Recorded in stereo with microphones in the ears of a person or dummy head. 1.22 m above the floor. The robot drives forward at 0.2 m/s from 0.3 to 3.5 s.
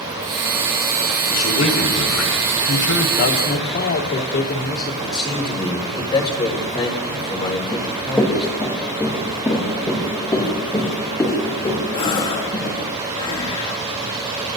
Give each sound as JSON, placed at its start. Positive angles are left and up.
{"t": 1.3, "sound": "a man speaking", "side_deg": 85, "distance_m": 4.5}
{"t": 3.2, "sound": "a man speaking", "side_deg": 55, "distance_m": 2.5}
{"t": 5.0, "sound": "a man speaking", "side_deg": 20, "distance_m": 3.5}
{"t": 7.7, "sound": "running footsteps", "side_deg": -10, "distance_m": 6.0}
{"t": 11.9, "sound": "a gasp", "side_deg": 25, "distance_m": 0.6}